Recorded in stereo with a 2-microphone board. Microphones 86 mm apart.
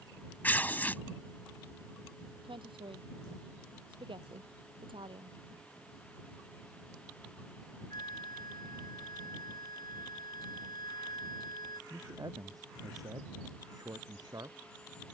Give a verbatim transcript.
twenty-three. Spaghetti. Italian. Miss Evans, I said, short and sharp.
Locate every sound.
0.4 s tearing paper: 20° left (ahead or behind)
2.4 s a woman speaking: 80° right
7.9 s a flute: 55° left (ahead or behind)
11.9 s a man speaking: 45° right (ahead or behind)